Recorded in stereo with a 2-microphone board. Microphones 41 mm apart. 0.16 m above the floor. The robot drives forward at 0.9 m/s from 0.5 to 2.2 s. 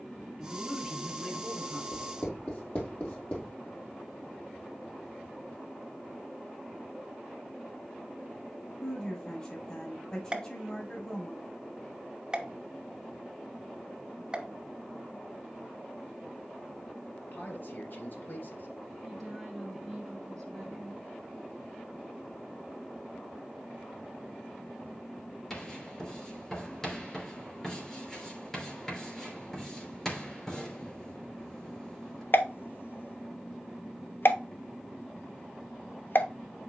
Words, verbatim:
Prove your friendship, then, by teaching Margaret Wilmot. Pilots here change places. He died on the eve of his wedding.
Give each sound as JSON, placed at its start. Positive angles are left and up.
{"t": 0.4, "sound": "a man speaking", "side_deg": 0, "distance_m": 1.9}
{"t": 1.9, "sound": "writing", "side_deg": 40, "distance_m": 4.5}
{"t": 8.8, "sound": "a woman speaking", "side_deg": 25, "distance_m": 5.5}
{"t": 10.3, "sound": "a pop", "side_deg": -20, "distance_m": 1.2}
{"t": 17.2, "sound": "a man speaking", "side_deg": 60, "distance_m": 2.5}
{"t": 19.0, "sound": "a woman speaking", "side_deg": 5, "distance_m": 4.5}
{"t": 25.5, "sound": "writing", "side_deg": 10, "distance_m": 3.5}
{"t": 32.3, "sound": "a pop", "side_deg": 65, "distance_m": 0.7}